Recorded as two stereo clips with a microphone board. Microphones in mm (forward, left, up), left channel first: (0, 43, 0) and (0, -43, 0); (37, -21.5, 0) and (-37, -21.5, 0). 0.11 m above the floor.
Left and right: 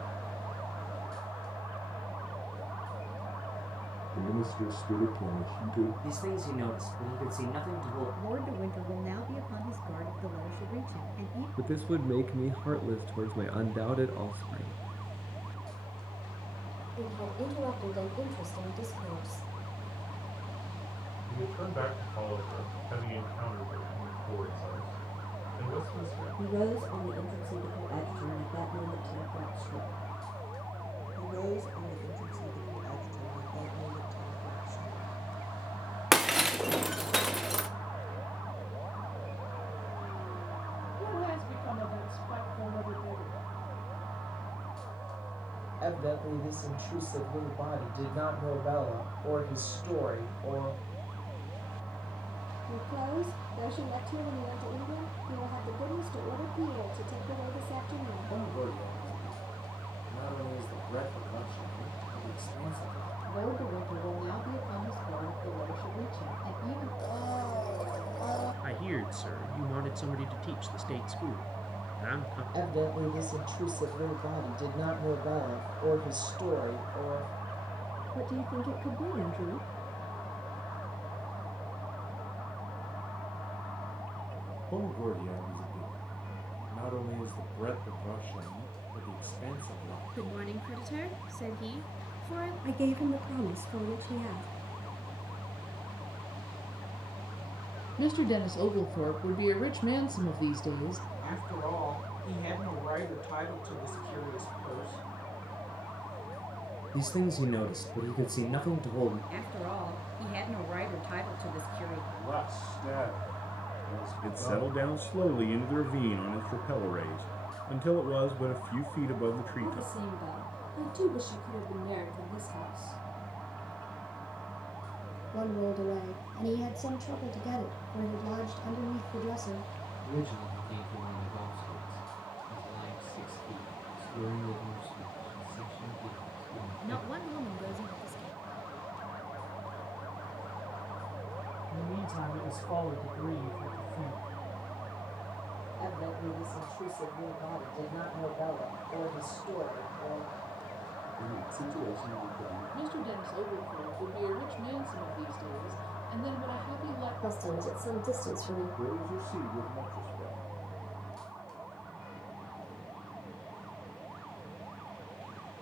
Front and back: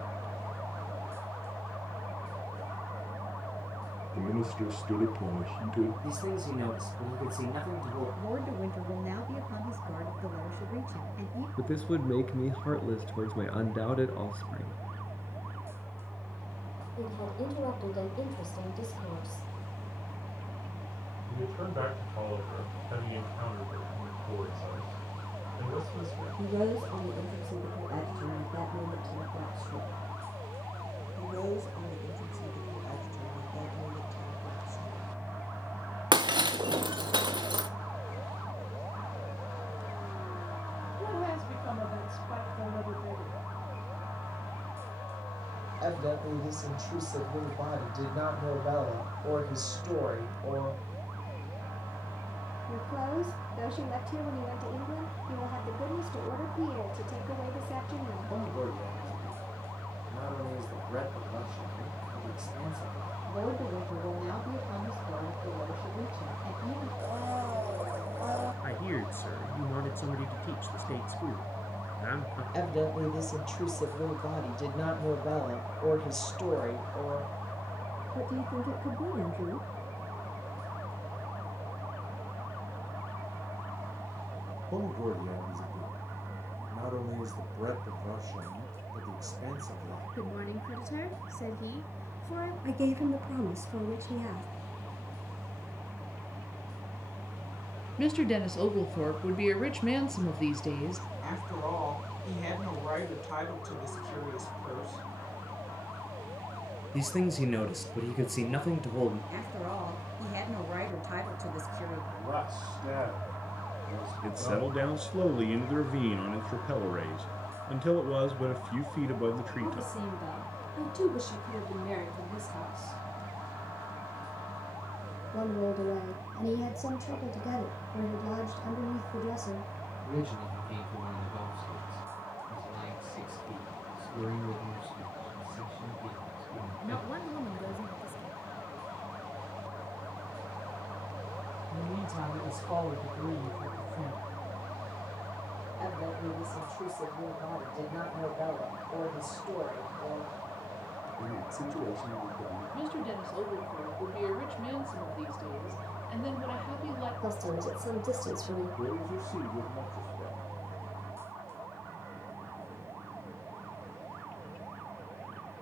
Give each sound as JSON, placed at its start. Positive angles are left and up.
{"t": 4.1, "sound": "a man speaking", "azimuth_deg": 100, "distance_m": 2.5}
{"t": 6.0, "sound": "a man speaking", "azimuth_deg": -170, "distance_m": 5.5}
{"t": 8.2, "sound": "a woman speaking", "azimuth_deg": -140, "distance_m": 1.8}
{"t": 11.6, "sound": "a man speaking", "azimuth_deg": -50, "distance_m": 1.1}
{"t": 17.0, "sound": "a woman speaking", "azimuth_deg": 0, "distance_m": 4.0}
{"t": 21.3, "sound": "a man speaking", "azimuth_deg": 155, "distance_m": 6.0}
{"t": 26.4, "sound": "a woman speaking", "azimuth_deg": 165, "distance_m": 3.0}
{"t": 31.2, "sound": "a woman speaking", "azimuth_deg": 40, "distance_m": 2.5}
{"t": 36.1, "sound": "breaking glass", "azimuth_deg": -175, "distance_m": 0.7}
{"t": 41.0, "sound": "a woman speaking", "azimuth_deg": 80, "distance_m": 4.5}
{"t": 45.8, "sound": "a woman speaking", "azimuth_deg": -155, "distance_m": 4.5}
{"t": 52.7, "sound": "a woman speaking", "azimuth_deg": -100, "distance_m": 4.0}
{"t": 58.3, "sound": "a man speaking", "azimuth_deg": 100, "distance_m": 4.0}
{"t": 63.3, "sound": "a woman speaking", "azimuth_deg": 110, "distance_m": 4.0}
{"t": 67.0, "sound": "a blender", "azimuth_deg": 120, "distance_m": 1.4}
{"t": 68.6, "sound": "a man speaking", "azimuth_deg": -15, "distance_m": 1.2}
{"t": 72.5, "sound": "a woman speaking", "azimuth_deg": -85, "distance_m": 2.5}
{"t": 78.2, "sound": "a woman speaking", "azimuth_deg": 170, "distance_m": 1.2}
{"t": 84.7, "sound": "a man speaking", "azimuth_deg": 160, "distance_m": 2.5}
{"t": 90.2, "sound": "a woman speaking", "azimuth_deg": 5, "distance_m": 1.4}
{"t": 92.6, "sound": "a woman speaking", "azimuth_deg": -145, "distance_m": 1.9}
{"t": 98.0, "sound": "a woman speaking", "azimuth_deg": 80, "distance_m": 1.7}
{"t": 101.2, "sound": "a woman speaking", "azimuth_deg": 90, "distance_m": 6.0}
{"t": 106.9, "sound": "a man speaking", "azimuth_deg": 90, "distance_m": 1.7}
{"t": 109.3, "sound": "a woman speaking", "azimuth_deg": -155, "distance_m": 1.6}
{"t": 112.1, "sound": "a man speaking", "azimuth_deg": 170, "distance_m": 6.5}
{"t": 114.2, "sound": "a man speaking", "azimuth_deg": 115, "distance_m": 1.3}
{"t": 119.6, "sound": "a woman speaking", "azimuth_deg": -80, "distance_m": 4.5}
{"t": 125.3, "sound": "a woman speaking", "azimuth_deg": 50, "distance_m": 4.0}
{"t": 130.0, "sound": "a man speaking", "azimuth_deg": 110, "distance_m": 7.0}
{"t": 136.8, "sound": "a woman speaking", "azimuth_deg": 0, "distance_m": 1.1}
{"t": 141.7, "sound": "a man speaking", "azimuth_deg": 110, "distance_m": 5.5}
{"t": 145.8, "sound": "a woman speaking", "azimuth_deg": 120, "distance_m": 6.0}
{"t": 151.2, "sound": "a man speaking", "azimuth_deg": -85, "distance_m": 5.0}
{"t": 152.7, "sound": "a woman speaking", "azimuth_deg": -80, "distance_m": 4.0}
{"t": 157.2, "sound": "a woman speaking", "azimuth_deg": 150, "distance_m": 5.5}
{"t": 158.8, "sound": "a man speaking", "azimuth_deg": -35, "distance_m": 2.5}